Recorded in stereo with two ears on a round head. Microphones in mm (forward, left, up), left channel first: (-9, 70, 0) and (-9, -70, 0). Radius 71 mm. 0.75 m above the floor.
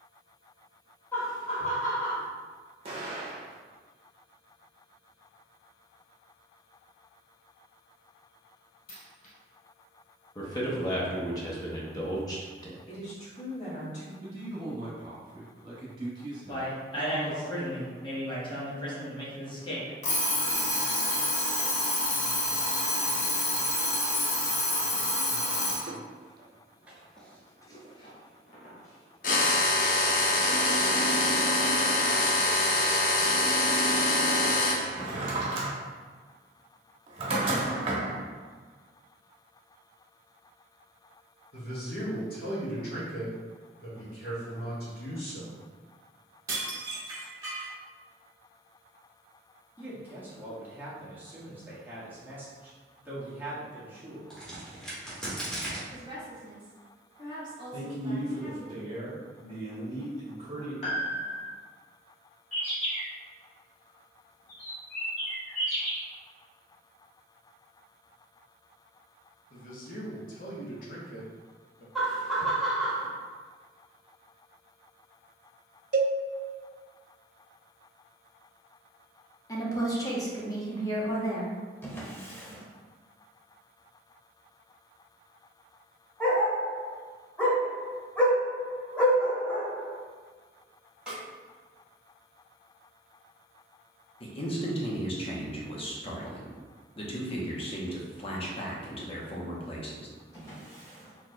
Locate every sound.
1.1 s laughter: 10° left (ahead or behind), 0.8 m; by 2.3 s 65° left (ahead or behind), 1.3 m
2.9 s an explosion: 35° right (ahead or behind), 0.8 m
8.9 s a dropped coin: 55° left (ahead or behind), 1.8 m
10.3 s a man speaking: 20° left (ahead or behind), 0.8 m
12.9 s a woman speaking: 40° left (ahead or behind), 1.4 m
14.2 s a man speaking: 25° right (ahead or behind), 1.1 m
16.5 s a man speaking: 30° left (ahead or behind), 1.0 m
20.0 s an alarm clock: 45° left (ahead or behind), 0.8 m
25.9 s footsteps: 40° right (ahead or behind), 0.9 m; by 30.2 s 55° left (ahead or behind), 1.8 m
29.2 s a drill: 50° left (ahead or behind), 0.6 m
34.8 s a drawer: 35° right (ahead or behind), 0.8 m
41.5 s a man speaking: 65° left (ahead or behind), 1.8 m
46.5 s dishes clattering: 20° right (ahead or behind), 1.0 m
49.8 s a man speaking: 10° right (ahead or behind), 1.3 m
54.3 s a crack: 5° left (ahead or behind), 1.1 m
55.9 s a woman speaking: 25° right (ahead or behind), 1.0 m
57.7 s a man speaking: 35° right (ahead or behind), 1.7 m
60.8 s a piano: 45° left (ahead or behind), 0.7 m
62.5 s a bird: 45° left (ahead or behind), 1.3 m
69.5 s a man speaking: 55° left (ahead or behind), 0.9 m
72.0 s laughter: centre (ahead or behind), 0.8 m
75.9 s a cowbell: 50° right (ahead or behind), 0.7 m
79.5 s a woman speaking: 20° left (ahead or behind), 0.8 m
81.8 s a drawer: 15° left (ahead or behind), 0.6 m
86.2 s a dog barking: 10° left (ahead or behind), 1.1 m
91.1 s a snare drum: 5° right (ahead or behind), 1.8 m
94.2 s a man speaking: 35° left (ahead or behind), 0.8 m
100.3 s a drawer: 25° left (ahead or behind), 1.8 m